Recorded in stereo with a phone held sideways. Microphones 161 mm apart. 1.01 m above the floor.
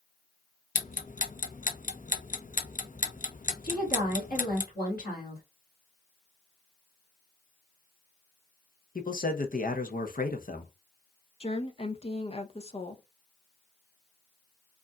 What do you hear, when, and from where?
0.8 s ticking: 55° left (ahead or behind), 0.5 m
3.6 s a woman speaking: 70° left (ahead or behind), 2 m
8.9 s a man speaking: 65° left (ahead or behind), 0.8 m
11.4 s a woman speaking: 40° left (ahead or behind), 0.7 m